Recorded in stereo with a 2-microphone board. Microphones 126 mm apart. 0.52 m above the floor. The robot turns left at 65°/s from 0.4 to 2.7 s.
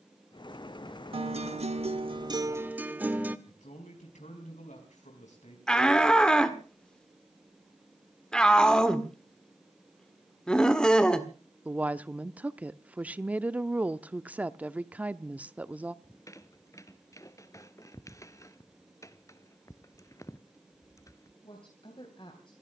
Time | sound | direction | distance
1.1 | a guitar | 60° right | 1.1 m
3.5 | a man speaking | 75° left (ahead or behind) | 4.5 m
5.7 | a shout | 5° left (ahead or behind) | 1.7 m
11.7 | a woman speaking | 10° right (ahead or behind) | 0.6 m
16.0 | a squeak | 25° left (ahead or behind) | 0.8 m
21.4 | a woman speaking | 40° left (ahead or behind) | 3.5 m